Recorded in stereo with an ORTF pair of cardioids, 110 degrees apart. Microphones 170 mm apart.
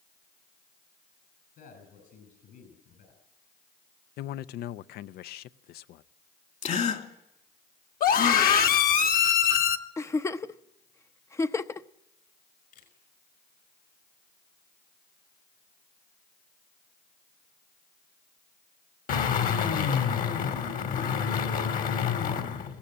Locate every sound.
1.6 s a man speaking: 65° left, 5.5 m
4.2 s a man speaking: 70° left, 0.7 m
6.6 s a gasp: 45° left, 2.5 m
8.0 s a scream: 60° left, 2 m
10.0 s a giggle: 15° left, 0.7 m
12.7 s a camera shutter: 60° left, 5.5 m
19.1 s a drill: 60° left, 2.5 m